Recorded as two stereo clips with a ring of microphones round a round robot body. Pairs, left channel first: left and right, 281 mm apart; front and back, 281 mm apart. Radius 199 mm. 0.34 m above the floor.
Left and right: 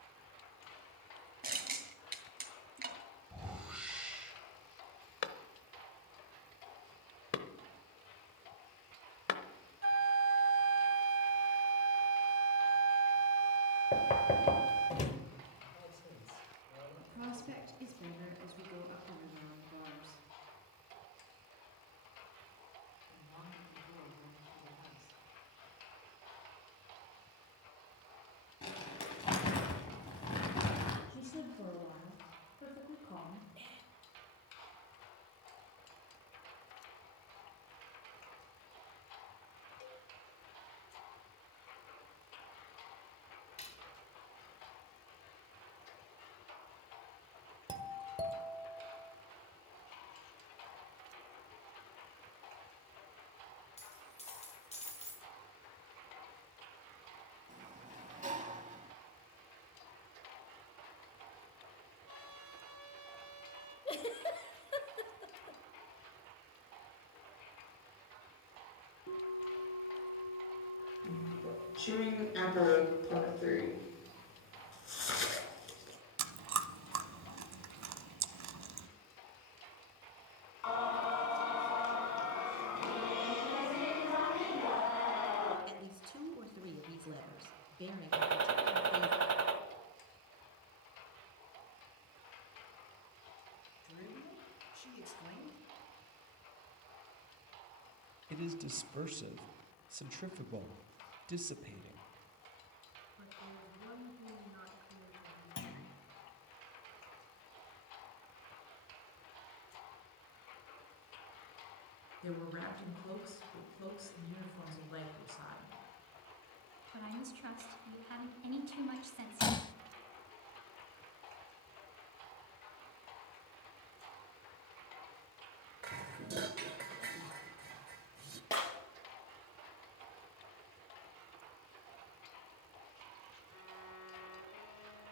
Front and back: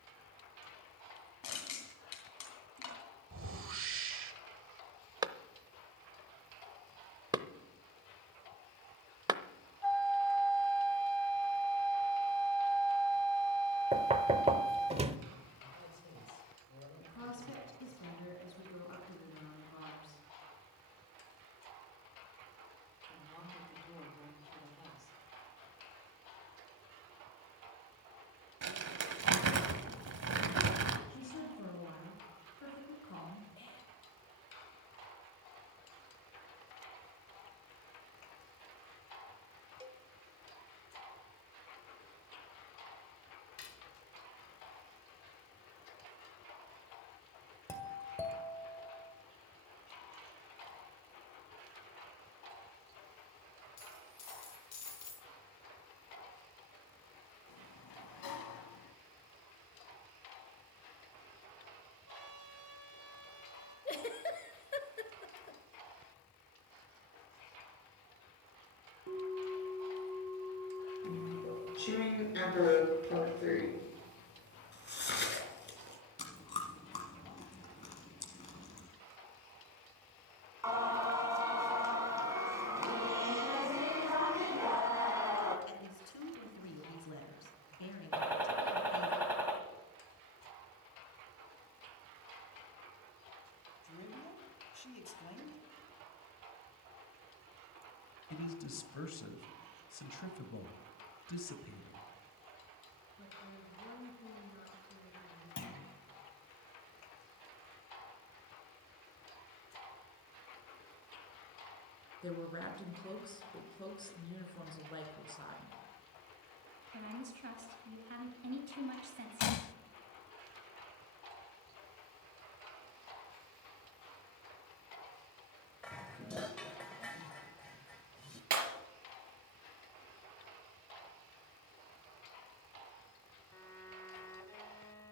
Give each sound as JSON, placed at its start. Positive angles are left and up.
{"t": 1.4, "sound": "crushing", "azimuth_deg": -35, "distance_m": 3.0}
{"t": 3.3, "sound": "a whoosh", "azimuth_deg": -175, "distance_m": 1.2}
{"t": 5.2, "sound": "a clap", "azimuth_deg": 110, "distance_m": 0.8}
{"t": 9.8, "sound": "a flute", "azimuth_deg": -85, "distance_m": 0.5}
{"t": 13.9, "sound": "knocking", "azimuth_deg": 135, "distance_m": 1.0}
{"t": 15.6, "sound": "a man speaking", "azimuth_deg": 35, "distance_m": 10.0}
{"t": 17.0, "sound": "a woman speaking", "azimuth_deg": -30, "distance_m": 3.5}
{"t": 23.1, "sound": "a woman speaking", "azimuth_deg": 90, "distance_m": 9.5}
{"t": 28.6, "sound": "crumpling", "azimuth_deg": 165, "distance_m": 1.5}
{"t": 31.1, "sound": "a woman speaking", "azimuth_deg": 25, "distance_m": 4.5}
{"t": 33.6, "sound": "whispering", "azimuth_deg": -50, "distance_m": 0.9}
{"t": 39.8, "sound": "a cowbell", "azimuth_deg": 115, "distance_m": 1.7}
{"t": 43.6, "sound": "cutlery clinking", "azimuth_deg": 25, "distance_m": 1.6}
{"t": 47.7, "sound": "a doorbell", "azimuth_deg": -60, "distance_m": 1.6}
{"t": 53.8, "sound": "a dropped coin", "azimuth_deg": 25, "distance_m": 4.5}
{"t": 57.5, "sound": "a sliding door", "azimuth_deg": -25, "distance_m": 0.7}
{"t": 62.1, "sound": "a trumpet", "azimuth_deg": -130, "distance_m": 2.5}
{"t": 63.9, "sound": "a giggle", "azimuth_deg": 35, "distance_m": 1.4}
{"t": 69.1, "sound": "a bell", "azimuth_deg": 150, "distance_m": 4.5}
{"t": 71.0, "sound": "chewing", "azimuth_deg": 50, "distance_m": 5.0}
{"t": 76.2, "sound": "chewing", "azimuth_deg": -75, "distance_m": 1.1}
{"t": 80.6, "sound": "singing", "azimuth_deg": 100, "distance_m": 4.0}
{"t": 85.7, "sound": "a woman speaking", "azimuth_deg": -20, "distance_m": 3.5}
{"t": 88.1, "sound": "a gunshot", "azimuth_deg": -100, "distance_m": 1.8}
{"t": 93.8, "sound": "a man speaking", "azimuth_deg": 65, "distance_m": 2.5}
{"t": 98.3, "sound": "a man speaking", "azimuth_deg": -35, "distance_m": 1.3}
{"t": 103.2, "sound": "a woman speaking", "azimuth_deg": -65, "distance_m": 4.5}
{"t": 105.6, "sound": "a clunk", "azimuth_deg": 50, "distance_m": 1.8}
{"t": 112.2, "sound": "a woman speaking", "azimuth_deg": 75, "distance_m": 4.5}
{"t": 116.9, "sound": "a woman speaking", "azimuth_deg": -125, "distance_m": 1.6}
{"t": 119.4, "sound": "a gunshot", "azimuth_deg": 15, "distance_m": 0.5}
{"t": 125.8, "sound": "dishes clattering", "azimuth_deg": -85, "distance_m": 0.7}
{"t": 128.5, "sound": "breaking glass", "azimuth_deg": 170, "distance_m": 3.0}
{"t": 133.5, "sound": "a violin", "azimuth_deg": 80, "distance_m": 1.8}